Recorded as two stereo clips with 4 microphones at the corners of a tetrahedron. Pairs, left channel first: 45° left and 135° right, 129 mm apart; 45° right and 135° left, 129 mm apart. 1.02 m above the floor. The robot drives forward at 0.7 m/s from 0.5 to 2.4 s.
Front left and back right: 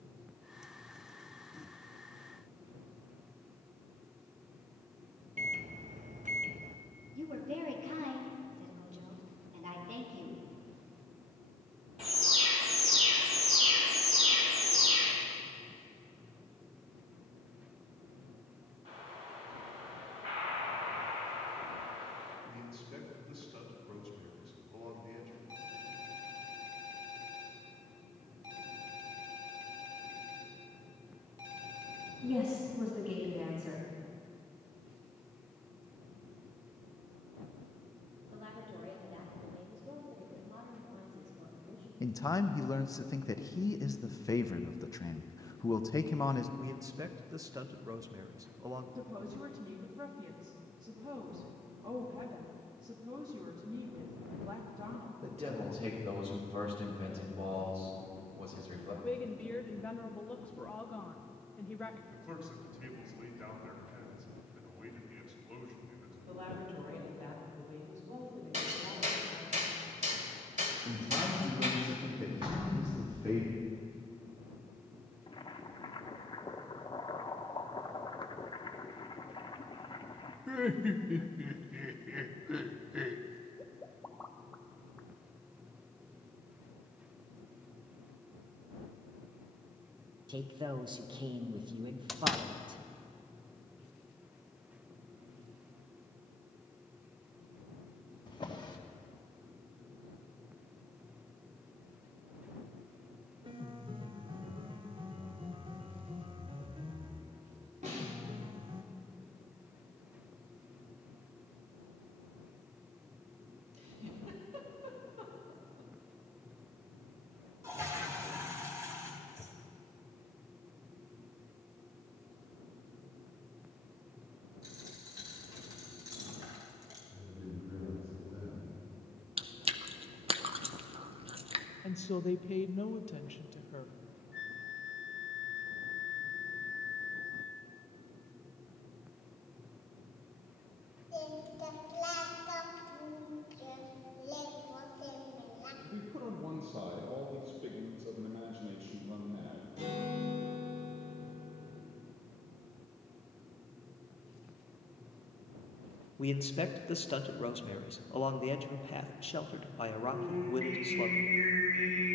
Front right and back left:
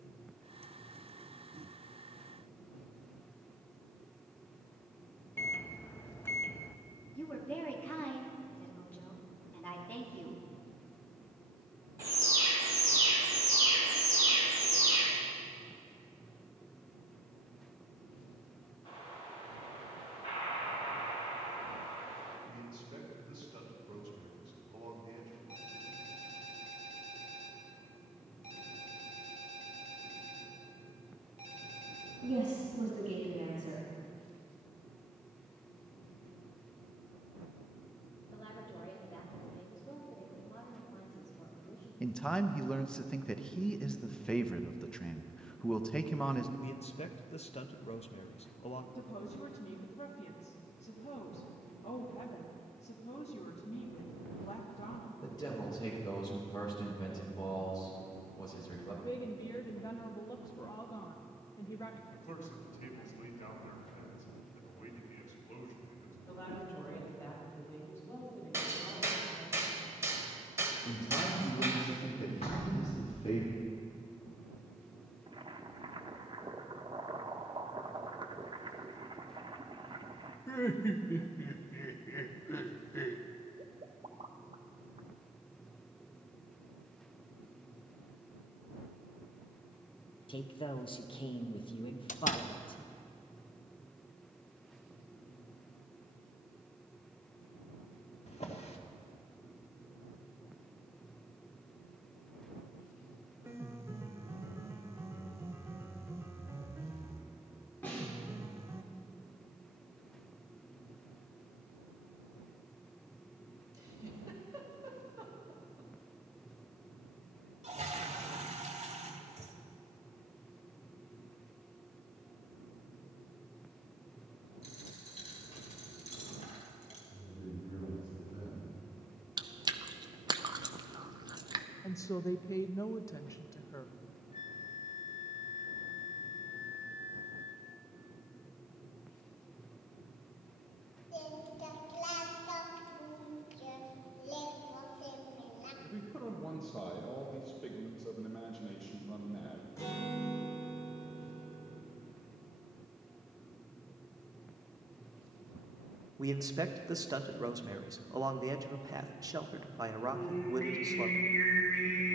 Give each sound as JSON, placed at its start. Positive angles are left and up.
{"t": 5.4, "sound": "a microwave", "azimuth_deg": -115, "distance_m": 0.6}
{"t": 7.2, "sound": "a woman speaking", "azimuth_deg": -120, "distance_m": 2.5}
{"t": 12.0, "sound": "an alarm", "azimuth_deg": -160, "distance_m": 5.5}
{"t": 18.9, "sound": "an explosion", "azimuth_deg": -95, "distance_m": 6.0}
{"t": 22.5, "sound": "a man speaking", "azimuth_deg": -175, "distance_m": 2.5}
{"t": 25.5, "sound": "a ringtone", "azimuth_deg": 170, "distance_m": 3.0}
{"t": 32.2, "sound": "a woman speaking", "azimuth_deg": 150, "distance_m": 2.0}
{"t": 38.3, "sound": "a woman speaking", "azimuth_deg": -105, "distance_m": 2.5}
{"t": 42.0, "sound": "a man speaking", "azimuth_deg": 30, "distance_m": 0.6}
{"t": 46.6, "sound": "a man speaking", "azimuth_deg": -75, "distance_m": 0.5}
{"t": 49.0, "sound": "a woman speaking", "azimuth_deg": -80, "distance_m": 1.4}
{"t": 55.2, "sound": "a man speaking", "azimuth_deg": -100, "distance_m": 4.0}
{"t": 59.0, "sound": "a woman speaking", "azimuth_deg": -30, "distance_m": 0.7}
{"t": 62.1, "sound": "a man speaking", "azimuth_deg": -55, "distance_m": 3.0}
{"t": 66.3, "sound": "a woman speaking", "azimuth_deg": -115, "distance_m": 5.5}
{"t": 68.5, "sound": "hammering", "azimuth_deg": -155, "distance_m": 1.8}
{"t": 70.8, "sound": "a man speaking", "azimuth_deg": -80, "distance_m": 2.5}
{"t": 72.4, "sound": "knocking", "azimuth_deg": -85, "distance_m": 4.5}
{"t": 75.3, "sound": "boiling", "azimuth_deg": 95, "distance_m": 0.8}
{"t": 80.5, "sound": "laughter", "azimuth_deg": -65, "distance_m": 0.7}
{"t": 83.6, "sound": "a pop", "azimuth_deg": 125, "distance_m": 0.8}
{"t": 90.3, "sound": "a man speaking", "azimuth_deg": -85, "distance_m": 0.9}
{"t": 92.1, "sound": "a door slam", "azimuth_deg": -45, "distance_m": 0.6}
{"t": 98.3, "sound": "a drawer", "azimuth_deg": -10, "distance_m": 1.2}
{"t": 103.4, "sound": "a piano", "azimuth_deg": -160, "distance_m": 0.8}
{"t": 107.8, "sound": "a snare drum", "azimuth_deg": -120, "distance_m": 3.5}
{"t": 113.7, "sound": "a giggle", "azimuth_deg": -165, "distance_m": 2.0}
{"t": 117.6, "sound": "a toilet flushing", "azimuth_deg": 160, "distance_m": 1.4}
{"t": 124.6, "sound": "a dropped coin", "azimuth_deg": -75, "distance_m": 3.0}
{"t": 127.1, "sound": "a man speaking", "azimuth_deg": -175, "distance_m": 6.0}
{"t": 129.4, "sound": "chewing", "azimuth_deg": -175, "distance_m": 0.5}
{"t": 131.8, "sound": "a woman speaking", "azimuth_deg": 15, "distance_m": 0.5}
{"t": 134.3, "sound": "a flute", "azimuth_deg": -55, "distance_m": 0.6}
{"t": 141.1, "sound": "singing", "azimuth_deg": -20, "distance_m": 2.0}
{"t": 145.8, "sound": "a man speaking", "azimuth_deg": -130, "distance_m": 1.2}
{"t": 149.8, "sound": "a guitar", "azimuth_deg": -110, "distance_m": 2.5}
{"t": 156.2, "sound": "a man speaking", "azimuth_deg": 80, "distance_m": 0.8}
{"t": 160.1, "sound": "singing", "azimuth_deg": -120, "distance_m": 3.5}